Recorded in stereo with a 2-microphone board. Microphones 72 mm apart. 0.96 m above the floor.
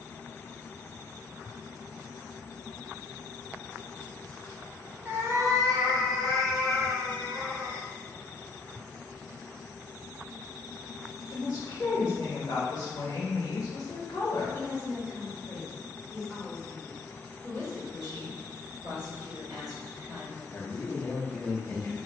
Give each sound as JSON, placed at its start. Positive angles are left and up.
{"t": 5.0, "sound": "a cat meowing", "side_deg": -25, "distance_m": 0.6}
{"t": 11.3, "sound": "a woman speaking", "side_deg": 45, "distance_m": 0.7}
{"t": 14.5, "sound": "a woman speaking", "side_deg": -40, "distance_m": 1.9}
{"t": 17.4, "sound": "a woman speaking", "side_deg": -60, "distance_m": 1.9}
{"t": 20.5, "sound": "a man speaking", "side_deg": 15, "distance_m": 0.6}